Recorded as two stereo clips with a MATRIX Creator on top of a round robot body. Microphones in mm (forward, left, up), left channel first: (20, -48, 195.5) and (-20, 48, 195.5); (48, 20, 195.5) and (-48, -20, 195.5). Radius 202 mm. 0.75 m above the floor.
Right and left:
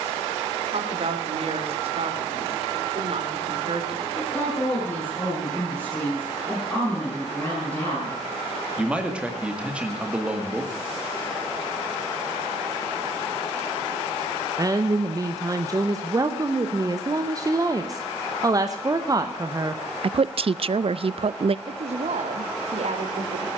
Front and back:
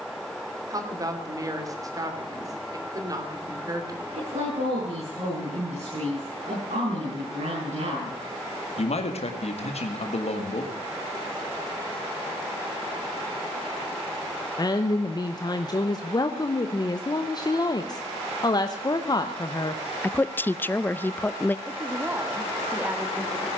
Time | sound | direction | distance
0.7 | a woman speaking | 145° left | 3 m
4.1 | a woman speaking | 140° right | 9.5 m
8.8 | a man speaking | 30° left | 2 m
14.6 | a woman speaking | 65° left | 1.2 m
20.0 | a woman speaking | 95° left | 0.6 m
21.6 | a woman speaking | 130° left | 1.6 m